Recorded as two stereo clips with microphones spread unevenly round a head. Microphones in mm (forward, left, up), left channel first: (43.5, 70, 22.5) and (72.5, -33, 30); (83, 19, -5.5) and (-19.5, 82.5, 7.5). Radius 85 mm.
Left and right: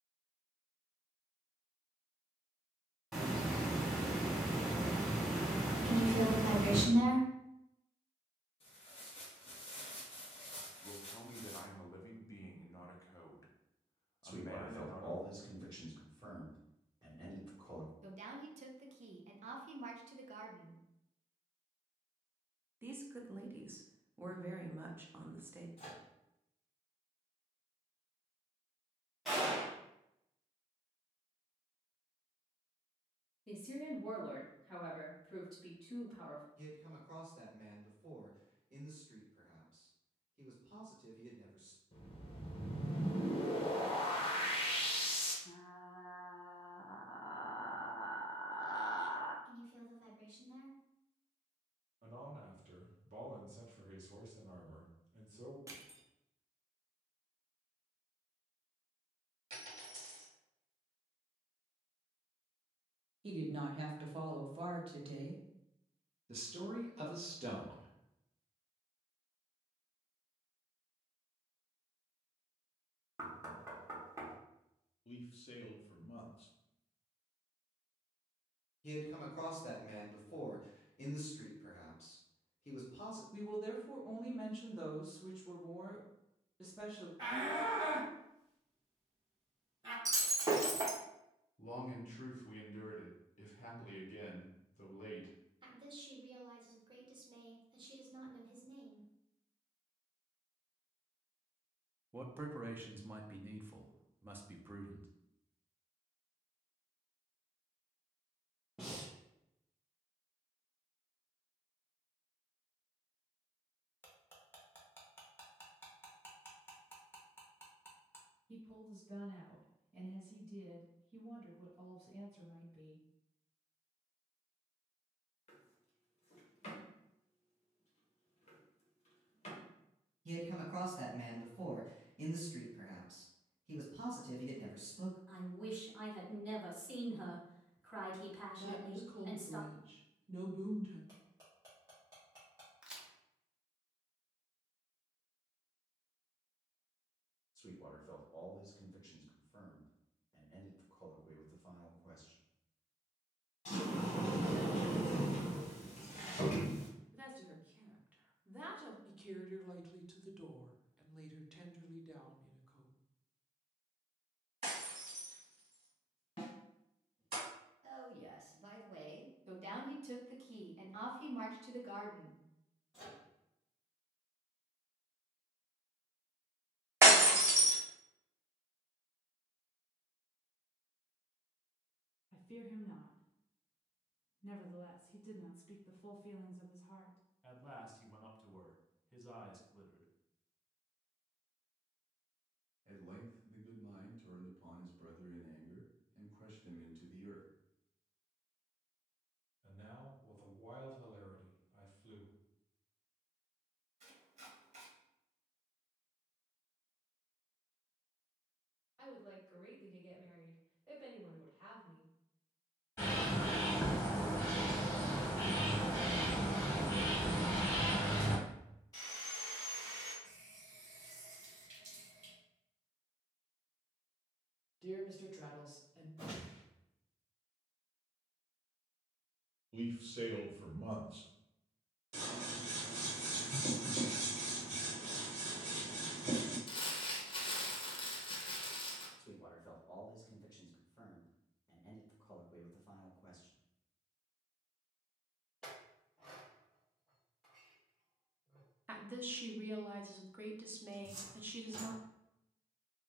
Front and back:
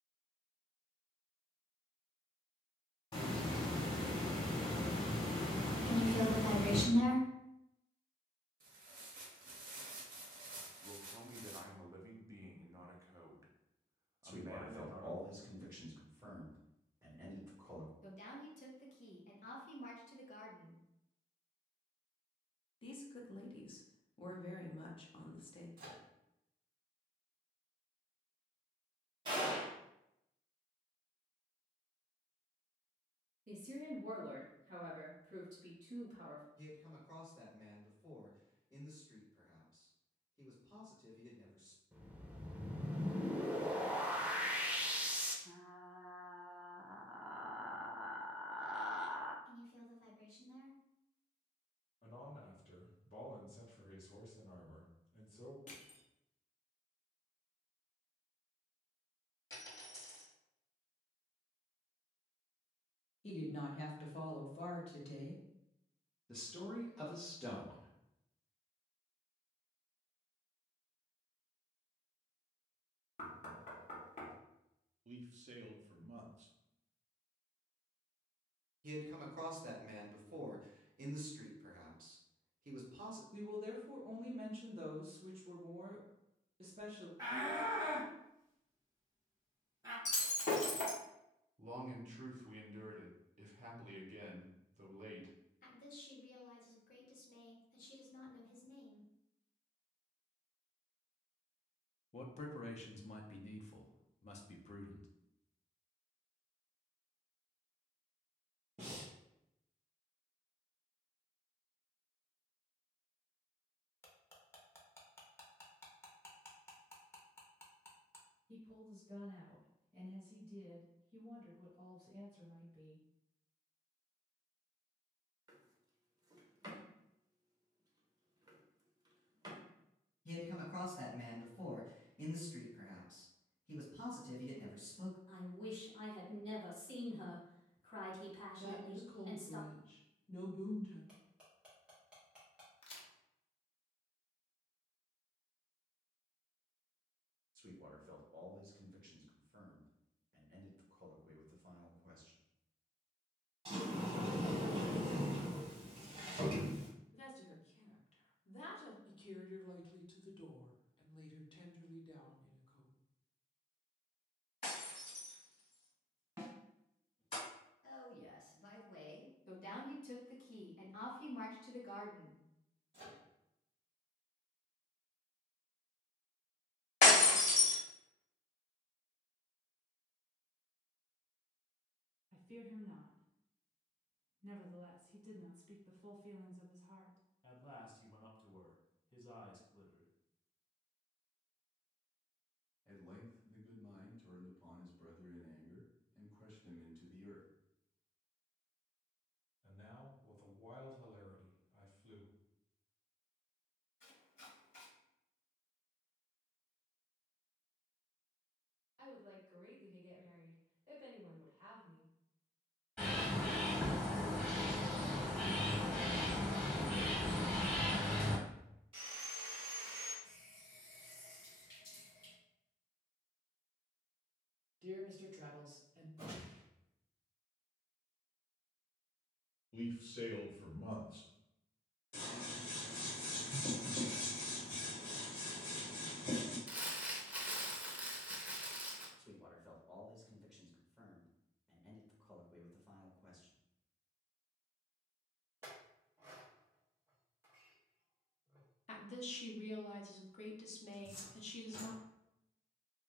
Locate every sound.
3.1 s a hiss: 15° left, 1.3 m
5.8 s a woman speaking: 75° right, 1.1 m
8.6 s tearing paper: 150° left, 0.8 m
10.8 s a man speaking: 95° left, 0.6 m
14.2 s a man speaking: 135° right, 1.1 m
18.0 s a woman speaking: 70° right, 0.5 m
22.8 s a woman speaking: straight ahead, 0.6 m
25.8 s a microwave: 160° left, 0.6 m
29.2 s a gunshot: 160° right, 0.6 m
33.5 s a woman speaking: 170° right, 1.0 m
36.6 s a man speaking: 105° right, 1.1 m
41.9 s a whoosh: 70° left, 0.6 m
45.5 s frying: 60° left, 0.5 m
49.5 s a woman speaking: 90° right, 0.9 m
52.0 s a man speaking: 85° right, 0.9 m
55.7 s crushing: 10° right, 0.6 m
59.5 s a dropped coin: 95° right, 1.7 m
63.2 s a woman speaking: 50° right, 0.8 m
66.3 s a man speaking: 120° right, 0.6 m
73.2 s knocking: 15° right, 0.8 m
75.0 s a man speaking: 125° left, 0.5 m
78.8 s a man speaking: 145° left, 0.7 m
83.3 s a woman speaking: 155° right, 0.6 m
87.2 s a shout: 140° right, 1.3 m
90.0 s breaking glass: 20° right, 0.8 m
91.6 s a man speaking: 125° left, 0.8 m
95.6 s a woman speaking: 30° right, 0.8 m
102.1 s a man speaking: 5° right, 0.6 m
108.8 s breathing: 160° right, 0.7 m
114.0 s cutlery clinking: 40° left, 0.8 m
118.5 s a woman speaking: 150° right, 1.3 m
125.5 s a drawer: 95° left, 0.7 m
130.2 s a man speaking: 75° right, 1.5 m
135.3 s a woman speaking: 25° left, 1.0 m
138.6 s a woman speaking: 60° right, 1.0 m
141.1 s cutlery clinking: 135° right, 0.8 m
142.8 s a crack: 5° left, 0.6 m
147.6 s a man speaking: 175° left, 0.7 m
153.7 s a sliding door: 110° left, 1.0 m
157.1 s a woman speaking: 5° left, 0.8 m
159.1 s a woman speaking: 15° left, 0.8 m
164.6 s breaking glass: 75° right, 1.7 m
166.4 s a snare drum: 105° left, 1.4 m
167.8 s a woman speaking: 55° right, 0.6 m
169.5 s a woman speaking: 50° right, 1.0 m
172.9 s a microwave: 160° right, 0.9 m
177.0 s breaking glass: 10° right, 1.0 m
182.3 s a woman speaking: 125° left, 1.0 m
187.4 s a man speaking: 15° left, 1.2 m
192.8 s a man speaking: 105° right, 1.1 m
199.6 s a man speaking: 90° right, 1.2 m
204.0 s chopping: 75° right, 1.4 m
209.0 s a woman speaking: 150° right, 1.2 m
213.0 s a bird: 55° left, 1.2 m
218.9 s sawing: 170° left, 1.1 m
220.2 s a running tap: 70° right, 1.5 m
224.8 s a man speaking: 165° right, 0.8 m
226.2 s a whoosh: 145° right, 1.3 m
229.7 s a man speaking: 45° right, 0.9 m
232.1 s scissors: 75° right, 1.3 m
236.7 s crumpling: 70° left, 0.6 m
239.2 s a man speaking: 50° left, 0.7 m
245.6 s a clink: 165° right, 0.5 m
248.9 s a woman speaking: straight ahead, 0.6 m
250.9 s a cupboard door: 70° right, 0.8 m